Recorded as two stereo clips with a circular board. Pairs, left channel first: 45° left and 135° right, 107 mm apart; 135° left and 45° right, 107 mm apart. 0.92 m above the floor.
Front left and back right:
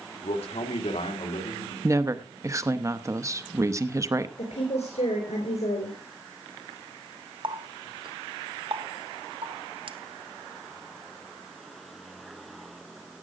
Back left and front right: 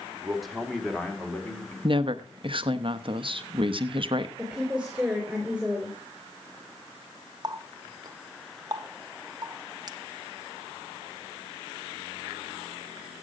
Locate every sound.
0.2 s a man speaking: 40° left, 2.5 m; by 1.7 s 65° left, 3.5 m
1.8 s a woman speaking: 75° right, 0.8 m
4.4 s a woman speaking: 35° left, 4 m
7.4 s a running tap: 95° right, 0.8 m